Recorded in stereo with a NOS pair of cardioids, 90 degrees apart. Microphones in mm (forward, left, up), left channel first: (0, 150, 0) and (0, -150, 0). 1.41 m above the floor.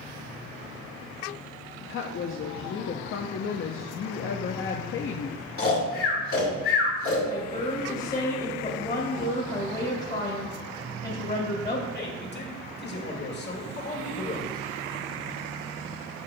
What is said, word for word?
That was the sweetest compliment you ever had paid me. I burned to say it but one word by way of triumph, and to render no payment. Is it one of your so-called good?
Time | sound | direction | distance
1.8 | a woman speaking | 45° left | 0.7 m
5.6 | snoring | 45° left | 2.5 m
7.3 | a woman speaking | 30° left | 2.5 m
11.9 | a man speaking | 35° left | 1.9 m